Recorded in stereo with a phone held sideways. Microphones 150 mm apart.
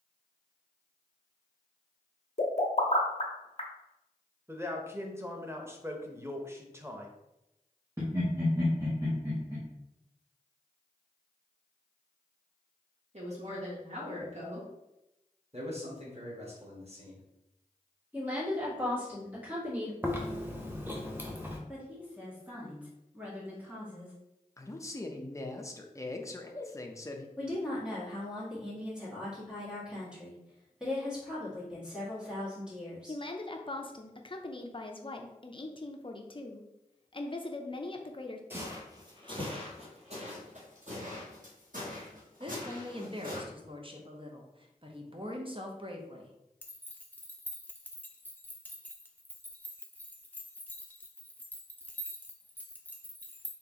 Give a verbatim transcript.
Without I'm an outspoken Yorkshire type. It was more than an hour ago. He landed at Boston, accompanied. But he says signs rather than causes. We do not know how long the Indians have occupied our country, but it has probably been several thousand He years. landed at Boston, accompanied by his wife, in eighteen forty-two, and visited many of the greater. This finally embarrassed his lordship a little, but he bore himself bravely.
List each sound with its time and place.
2.4 s a pop: 45° left (ahead or behind), 0.8 m
4.5 s a man speaking: 20° right (ahead or behind), 0.7 m
8.0 s laughter: 20° right (ahead or behind), 1.0 m
13.1 s a woman speaking: 50° right (ahead or behind), 1.5 m
15.5 s a man speaking: 45° right (ahead or behind), 1.2 m
18.1 s a woman speaking: 10° right (ahead or behind), 2 m
20.0 s chewing: 15° right (ahead or behind), 0.7 m
21.7 s a woman speaking: 10° right (ahead or behind), 1.5 m
24.6 s a man speaking: 20° left (ahead or behind), 0.5 m
27.4 s a woman speaking: 5° right (ahead or behind), 1.8 m
33.1 s a woman speaking: 35° left (ahead or behind), 0.5 m
38.5 s footsteps: 15° right (ahead or behind), 1.1 m; by 43.4 s 70° right (ahead or behind), 3 m
42.4 s a woman speaking: 35° right (ahead or behind), 0.7 m
46.6 s keys jangling: 15° left (ahead or behind), 0.6 m